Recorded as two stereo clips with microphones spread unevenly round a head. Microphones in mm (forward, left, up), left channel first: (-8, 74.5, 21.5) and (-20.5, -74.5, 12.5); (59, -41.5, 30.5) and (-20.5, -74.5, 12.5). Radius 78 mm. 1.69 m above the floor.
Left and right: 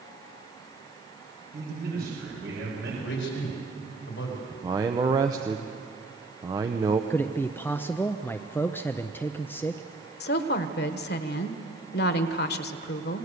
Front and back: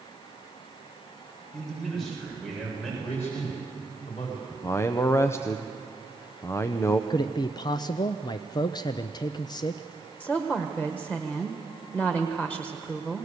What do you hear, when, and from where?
1.5 s a man speaking: 65° right, 6.5 m
3.0 s a man speaking: 70° left, 5 m
4.5 s a man speaking: 25° right, 0.7 m
7.1 s a man speaking: 10° left, 0.5 m
10.2 s a woman speaking: 100° left, 1.3 m